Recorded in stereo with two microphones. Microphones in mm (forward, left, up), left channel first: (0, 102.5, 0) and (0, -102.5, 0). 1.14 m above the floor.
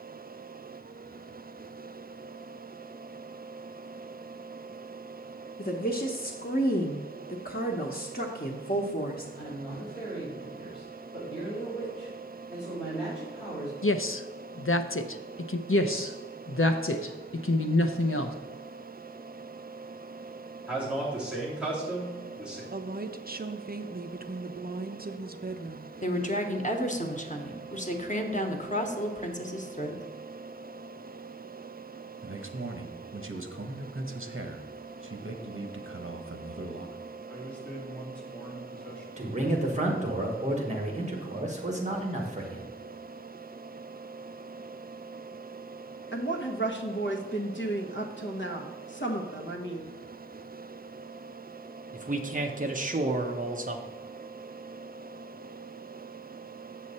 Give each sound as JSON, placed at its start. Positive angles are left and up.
{"t": 5.6, "sound": "a woman speaking", "side_deg": 45, "distance_m": 0.9}
{"t": 9.4, "sound": "a woman speaking", "side_deg": -5, "distance_m": 3.5}
{"t": 13.8, "sound": "a woman speaking", "side_deg": 70, "distance_m": 0.5}
{"t": 15.7, "sound": "a woman speaking", "side_deg": 70, "distance_m": 0.5}
{"t": 20.7, "sound": "a man speaking", "side_deg": -5, "distance_m": 2.5}
{"t": 22.7, "sound": "a woman speaking", "side_deg": -45, "distance_m": 0.5}
{"t": 26.0, "sound": "a woman speaking", "side_deg": 35, "distance_m": 1.0}
{"t": 32.2, "sound": "a man speaking", "side_deg": -70, "distance_m": 1.0}
{"t": 37.3, "sound": "a man speaking", "side_deg": 5, "distance_m": 2.0}
{"t": 39.2, "sound": "a man speaking", "side_deg": -35, "distance_m": 1.6}
{"t": 46.1, "sound": "a woman speaking", "side_deg": 60, "distance_m": 1.2}
{"t": 51.9, "sound": "a man speaking", "side_deg": -40, "distance_m": 0.6}